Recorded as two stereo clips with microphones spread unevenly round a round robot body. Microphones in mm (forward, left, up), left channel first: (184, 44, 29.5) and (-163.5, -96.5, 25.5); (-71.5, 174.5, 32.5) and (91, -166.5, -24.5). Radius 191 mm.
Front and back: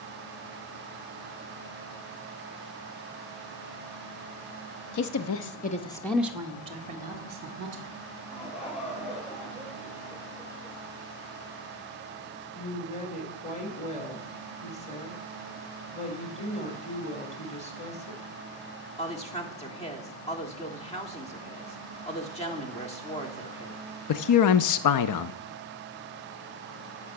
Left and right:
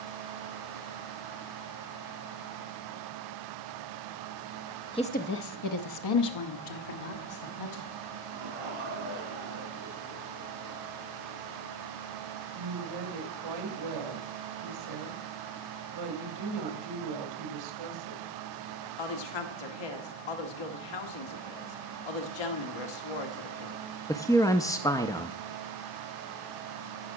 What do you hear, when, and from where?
4.9 s a woman speaking: 35° left, 0.9 m; by 7.9 s 145° left, 2.0 m
8.3 s laughter: 50° right, 6 m
12.5 s a woman speaking: 50° right, 2.5 m
19.0 s a woman speaking: 95° left, 1.7 m
24.1 s a man speaking: 30° left, 0.5 m